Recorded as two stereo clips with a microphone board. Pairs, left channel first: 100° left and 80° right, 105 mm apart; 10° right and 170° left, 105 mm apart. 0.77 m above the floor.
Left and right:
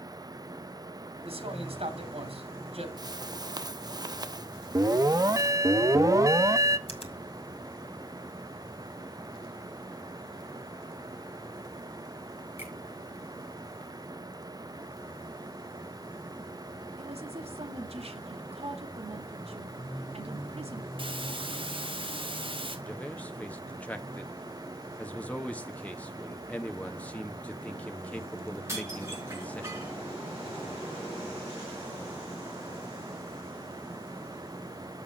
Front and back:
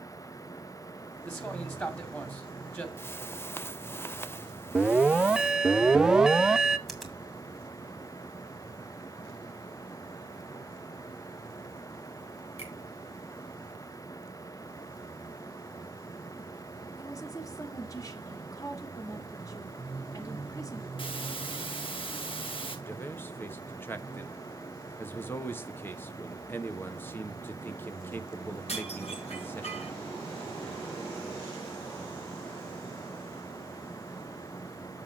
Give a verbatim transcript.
Let's go ahead and stop that once. Just. It was as if some magician had caught up the molten jewel and imprisoned it. Javert's face contracted, as was always the case when anyone seemed to think him capable of making a concession.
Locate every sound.
1.2 s a man speaking: 80° right, 2.5 m
3.0 s a whoosh: 65° right, 0.5 m
4.8 s an alarm: 110° right, 0.7 m
6.9 s a finger snap: 75° left, 2.5 m
12.6 s a finger snap: 10° right, 7.5 m
17.0 s a woman speaking: 65° right, 1.9 m
21.0 s a hiss: 45° right, 2.5 m
22.9 s a man speaking: 35° left, 1.0 m
28.7 s dishes clattering: 15° right, 6 m